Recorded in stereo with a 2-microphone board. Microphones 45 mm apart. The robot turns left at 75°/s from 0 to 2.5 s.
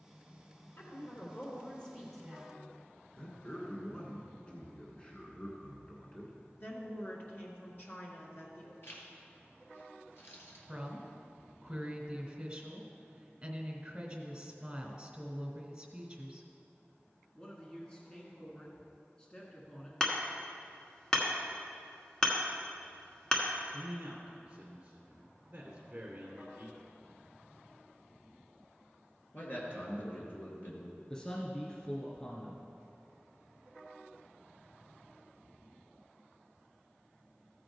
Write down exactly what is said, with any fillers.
Mm, that'll go over his feet today. And everyone, to be very sure, nodded. Then word came from China that the "From?" queried the official, and an incredulous smile stole over his features. One of the youths came forward, stepped upon it. "Bringing out," said the soldier. "That is very unlucky." By that time the wind will have been. The sun beat full upon them.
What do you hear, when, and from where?
0.8 s a woman speaking: 105° left, 3.5 m; by 2.6 s 25° right, 3.5 m
3.2 s a man speaking: 25° left (ahead or behind), 1.7 m
6.6 s a woman speaking: 45° left (ahead or behind), 2.0 m
8.8 s a zipper: 60° left (ahead or behind), 1.9 m
10.7 s a woman speaking: 15° right (ahead or behind), 1.1 m
17.4 s a man speaking: 20° left (ahead or behind), 1.3 m
20.0 s hammering: 15° left (ahead or behind), 1.3 m
23.7 s a man speaking: 20° right (ahead or behind), 2 m
29.3 s a man speaking: 50° left (ahead or behind), 2.5 m
31.1 s a man speaking: 15° left (ahead or behind), 1.7 m